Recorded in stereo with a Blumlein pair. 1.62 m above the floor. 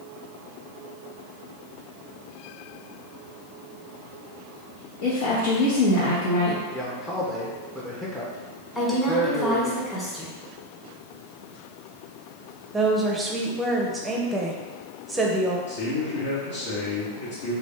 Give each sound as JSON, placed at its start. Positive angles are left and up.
{"t": 5.0, "sound": "a woman speaking", "azimuth_deg": 50, "distance_m": 1.0}
{"t": 6.7, "sound": "a man speaking", "azimuth_deg": 0, "distance_m": 0.8}
{"t": 8.8, "sound": "a woman speaking", "azimuth_deg": 5, "distance_m": 1.5}
{"t": 12.7, "sound": "a woman speaking", "azimuth_deg": -15, "distance_m": 0.8}
{"t": 15.7, "sound": "a man speaking", "azimuth_deg": 50, "distance_m": 1.2}